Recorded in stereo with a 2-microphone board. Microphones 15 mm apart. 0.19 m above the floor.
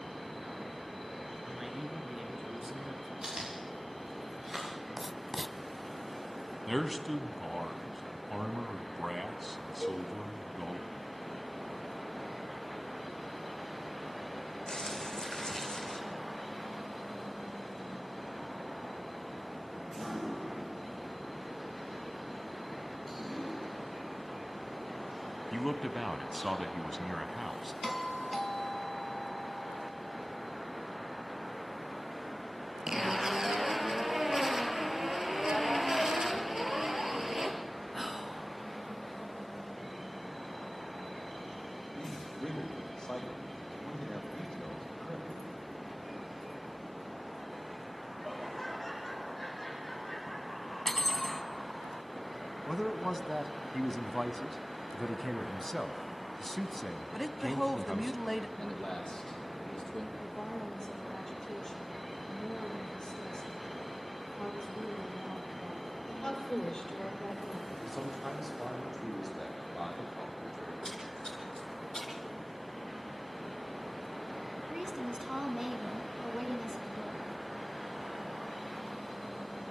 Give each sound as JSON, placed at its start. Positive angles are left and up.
{"t": 1.5, "sound": "a man speaking", "side_deg": -20, "distance_m": 3.5}
{"t": 3.2, "sound": "chewing", "side_deg": -50, "distance_m": 7.5}
{"t": 5.0, "sound": "writing", "side_deg": 5, "distance_m": 0.7}
{"t": 6.7, "sound": "a man speaking", "side_deg": -5, "distance_m": 1.8}
{"t": 9.8, "sound": "a cowbell", "side_deg": 0, "distance_m": 4.0}
{"t": 14.7, "sound": "crumpling", "side_deg": 75, "distance_m": 4.0}
{"t": 19.8, "sound": "dripping", "side_deg": -45, "distance_m": 7.0}
{"t": 25.5, "sound": "a man speaking", "side_deg": 25, "distance_m": 1.0}
{"t": 27.8, "sound": "a doorbell", "side_deg": 15, "distance_m": 2.0}
{"t": 32.9, "sound": "a zipper", "side_deg": -55, "distance_m": 3.0}
{"t": 38.0, "sound": "whispering", "side_deg": -40, "distance_m": 3.0}
{"t": 42.0, "sound": "a man speaking", "side_deg": 75, "distance_m": 7.0}
{"t": 48.2, "sound": "laughter", "side_deg": 25, "distance_m": 9.0}
{"t": 50.9, "sound": "cutlery clinking", "side_deg": 35, "distance_m": 0.9}
{"t": 52.7, "sound": "a man speaking", "side_deg": 30, "distance_m": 1.2}
{"t": 57.1, "sound": "a woman speaking", "side_deg": 15, "distance_m": 1.0}
{"t": 58.6, "sound": "a man speaking", "side_deg": 80, "distance_m": 5.0}
{"t": 60.2, "sound": "a woman speaking", "side_deg": 60, "distance_m": 4.0}
{"t": 66.1, "sound": "a woman speaking", "side_deg": 75, "distance_m": 6.0}
{"t": 67.7, "sound": "a man speaking", "side_deg": 0, "distance_m": 7.0}
{"t": 70.8, "sound": "a splash", "side_deg": 75, "distance_m": 7.0}
{"t": 74.6, "sound": "a woman speaking", "side_deg": -50, "distance_m": 2.0}